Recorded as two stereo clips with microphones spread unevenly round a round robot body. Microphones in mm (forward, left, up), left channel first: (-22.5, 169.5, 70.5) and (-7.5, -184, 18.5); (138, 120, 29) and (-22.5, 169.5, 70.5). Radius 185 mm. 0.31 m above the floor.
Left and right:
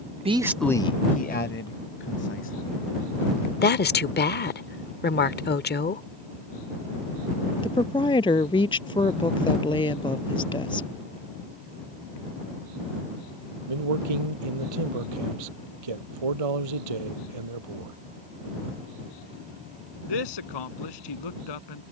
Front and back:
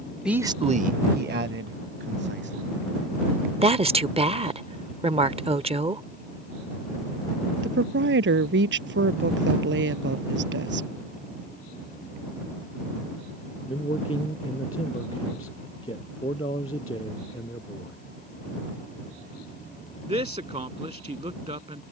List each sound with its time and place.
0.2 s a man speaking: 80° right; by 2.9 s 150° left
3.6 s a woman speaking: 130° left
7.6 s a woman speaking: 170° left
13.7 s a man speaking: 90° right
20.1 s a man speaking: 105° left